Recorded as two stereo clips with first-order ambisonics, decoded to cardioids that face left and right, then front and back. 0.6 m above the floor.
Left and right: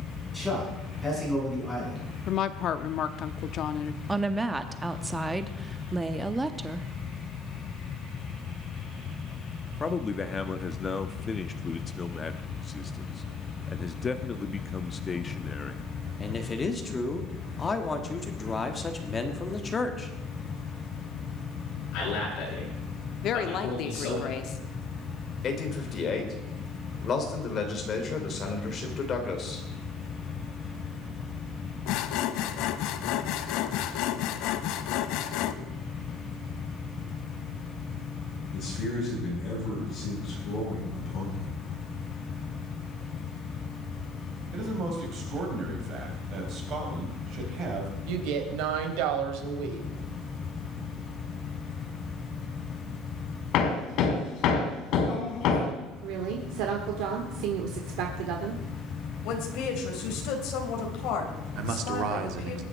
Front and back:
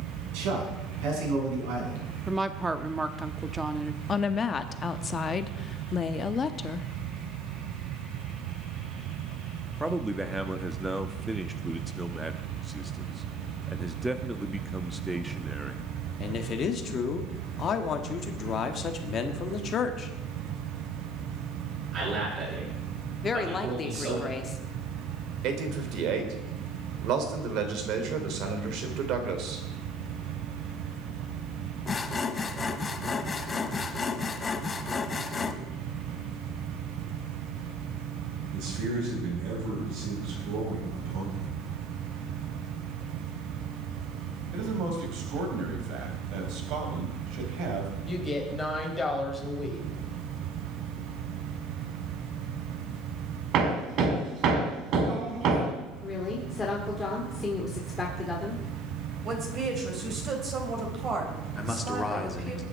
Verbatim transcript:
Chuck, passing over the island. For my part, remarked Uncle John, and on a mat outside lay a letter. Probably the hamlet has now finished with its nomadic existence and has definitely become stationary. And if it is true, I want you to drive such men from the church. I laughed at him. Very likely, Free Grace. eighteen fifty-eight, lost in the legislature the senatorship to Douglas. The spheres have been ever since growing upon him. It is a most extraordinary fact that Scotland should have... You get nine dollars a week. Really? Said Uncle John, seeing it was expected of him. Once Beatrice, who stood somewhat apart... I must arise and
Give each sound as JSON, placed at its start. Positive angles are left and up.
{"t": 0.3, "sound": "a man speaking", "azimuth_deg": 175, "distance_m": 5.5}
{"t": 2.3, "sound": "a woman speaking", "azimuth_deg": 110, "distance_m": 0.7}
{"t": 4.1, "sound": "a woman speaking", "azimuth_deg": -20, "distance_m": 0.7}
{"t": 9.8, "sound": "a man speaking", "azimuth_deg": 110, "distance_m": 0.6}
{"t": 16.2, "sound": "a man speaking", "azimuth_deg": 30, "distance_m": 1.3}
{"t": 21.9, "sound": "a man speaking", "azimuth_deg": 125, "distance_m": 10.0}
{"t": 23.2, "sound": "a woman speaking", "azimuth_deg": 65, "distance_m": 1.2}
{"t": 25.4, "sound": "a man speaking", "azimuth_deg": 150, "distance_m": 2.5}
{"t": 31.9, "sound": "sawing", "azimuth_deg": 70, "distance_m": 0.8}
{"t": 38.5, "sound": "a man speaking", "azimuth_deg": 150, "distance_m": 9.5}
{"t": 44.5, "sound": "a man speaking", "azimuth_deg": -145, "distance_m": 3.5}
{"t": 48.1, "sound": "a woman speaking", "azimuth_deg": -85, "distance_m": 2.5}
{"t": 53.5, "sound": "hammering", "azimuth_deg": 130, "distance_m": 2.0}
{"t": 56.0, "sound": "a woman speaking", "azimuth_deg": -75, "distance_m": 1.7}
{"t": 59.2, "sound": "a woman speaking", "azimuth_deg": 120, "distance_m": 3.0}
{"t": 61.5, "sound": "a man speaking", "azimuth_deg": -80, "distance_m": 1.8}